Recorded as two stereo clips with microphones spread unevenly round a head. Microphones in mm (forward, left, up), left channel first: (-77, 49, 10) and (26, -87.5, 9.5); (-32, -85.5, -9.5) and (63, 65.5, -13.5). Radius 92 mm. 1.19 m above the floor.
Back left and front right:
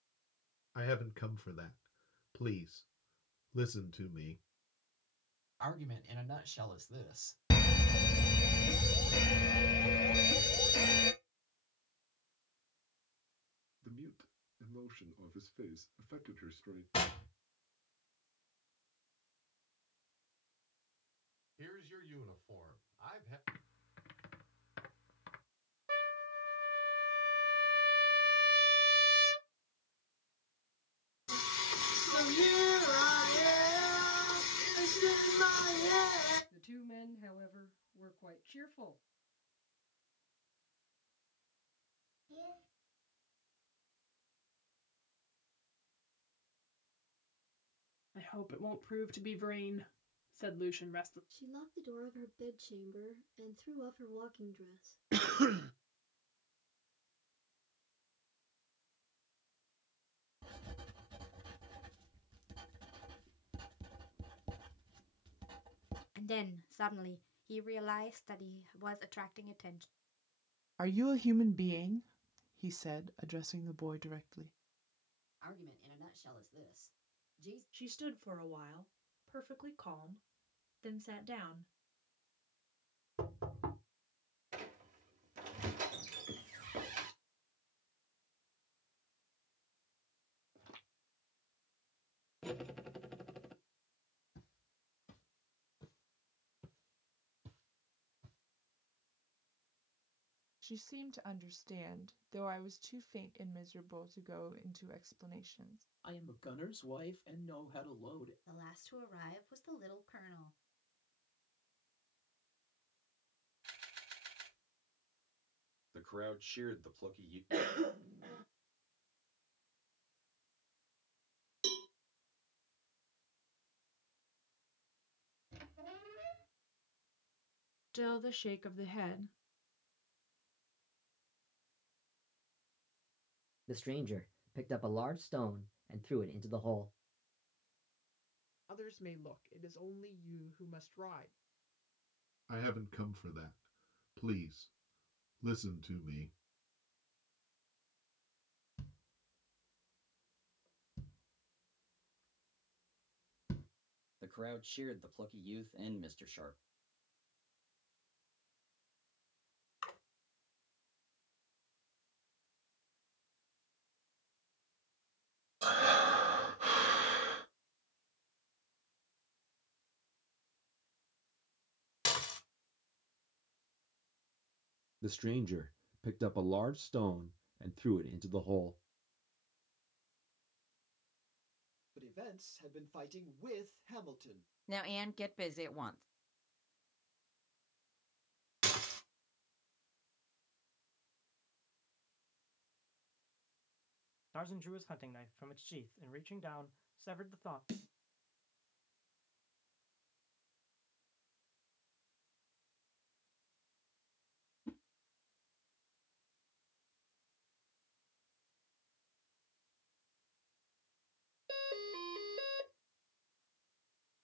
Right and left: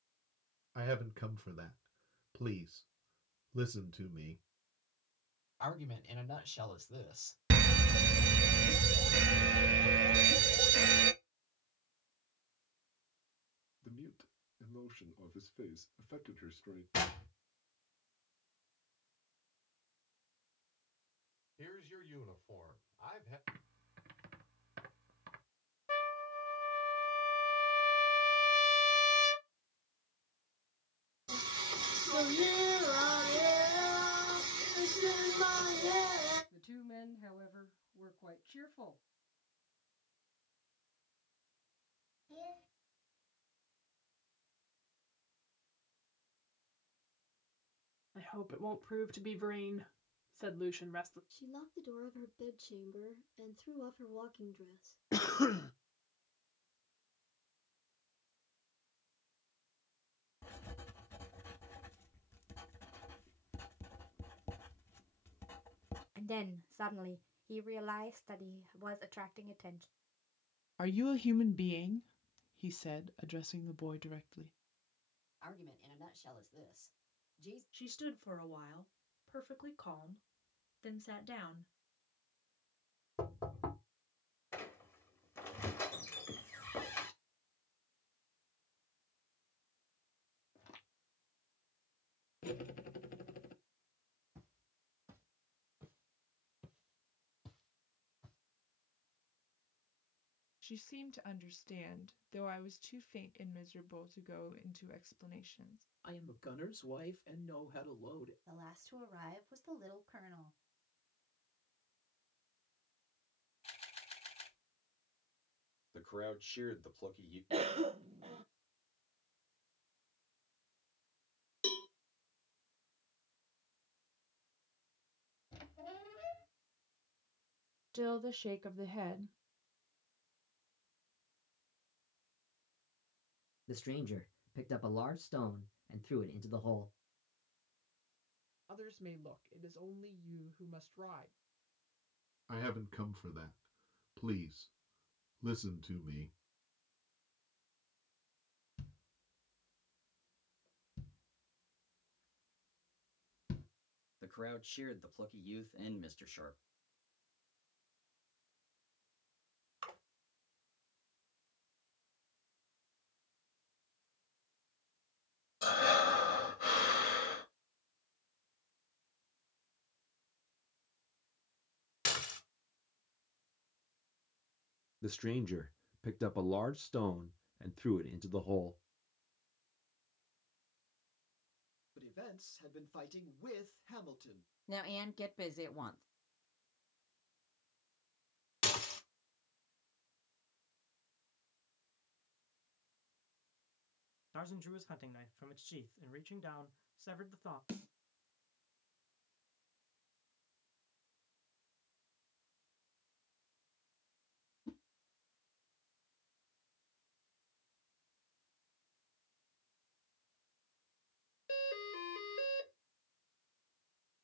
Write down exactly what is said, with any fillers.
I haven't come for that. Please, listen to me. Argument in a nutshell is this. The mute emotion of his face affected her straight. Here's your uniform. I've had... So here I am, it's in my head. The two men, however, were quite cheerful. Yeah. I hope it won't prove to be Vrain, said Lucian restlessly. She locked the door of her bedchamber and threw off her walking dress. And then, suddenly, he realized that he was attracting attention. Are you a human being? He said, addressing the boy directly. Argument in a nutshell is this. Jesus. She stood for a while, perfectly calm, then sat down. She seemed to understand, though I was too faint and miserable to go into explanations. I am a gunner's wife and know how to load. The last to arrive was the little colonel. The crowd cheered the plucky youth. Still the shake of the head. The stranger picked up a large stone and threw it into the hole. Others may look. It is only you who must ride. I haven't come for that. Please, listen to me. The crowd cheered the plucky youth and Mister Sharp. The stranger picked up a large stone and threw it into the hole. But events had been fighting with Hamilton. Now, Anne, get busy at once. Tarzan drew his hunting knife from its sheath and, reaching down, severed the thong.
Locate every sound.
0.8 s a man speaking: 105° left, 0.7 m
5.6 s a woman speaking: 70° right, 3 m
7.5 s an alarm: 60° left, 0.7 m
13.8 s a man speaking: 65° right, 2.5 m
16.9 s knocking: 175° right, 1.9 m
21.6 s a man speaking: 70° right, 3 m
23.5 s typing on a keyboard: 100° left, 0.6 m
25.9 s a trumpet: 75° right, 1.4 m
31.3 s singing: 125° left, 1.0 m
36.5 s a woman speaking: 170° left, 2.0 m
42.3 s a child speaking: 35° right, 2 m
48.1 s a woman speaking: 150° left, 1.0 m
51.3 s a woman speaking: 60° right, 2.5 m
55.1 s a cough: 50° right, 0.6 m
60.4 s writing: 70° right, 0.8 m
66.2 s a woman speaking: 135° left, 0.9 m
70.8 s a woman speaking: 100° right, 0.6 m
75.4 s a woman speaking: 65° right, 3 m
77.7 s a woman speaking: 90° right, 1.9 m
83.2 s knocking: 50° right, 2.5 m
84.5 s a squeak: 55° right, 1.1 m
90.5 s footsteps: 80° right, 2 m
92.4 s cutlery clinking: 145° right, 0.7 m
94.3 s footsteps: 130° left, 1.9 m; by 98.4 s 40° right, 1.9 m
100.6 s a woman speaking: 110° right, 0.6 m
106.0 s a woman speaking: 170° right, 1.8 m
108.5 s a woman speaking: 130° left, 1.5 m
113.6 s a camera shutter: 70° right, 3 m
115.9 s a man speaking: 60° right, 2.5 m
117.5 s a cough: straight ahead, 0.5 m
121.6 s a cowbell: 45° right, 0.6 m
125.5 s a squeak: 65° right, 1.5 m
127.9 s a woman speaking: 130° left, 0.9 m
133.7 s a man speaking: 135° right, 0.8 m
138.7 s a woman speaking: 100° left, 0.7 m
142.5 s a man speaking: 20° right, 1.4 m
148.8 s a thud: 160° right, 1.6 m
154.2 s a man speaking: 115° right, 1.4 m
159.8 s a splash: 120° left, 1.5 m
165.6 s breathing: 95° right, 1.6 m
172.1 s dishes clattering: 170° right, 2 m
175.0 s a man speaking: 35° right, 0.5 m
182.0 s a man speaking: 105° right, 1.7 m
184.7 s a woman speaking: 150° right, 0.6 m
188.6 s dishes clattering: 65° right, 2.5 m
194.3 s a man speaking: 150° right, 1.0 m
197.7 s a snare drum: 20° right, 1.6 m
204.7 s a whoosh: 165° right, 0.6 m
211.5 s a doorbell: 115° right, 1.8 m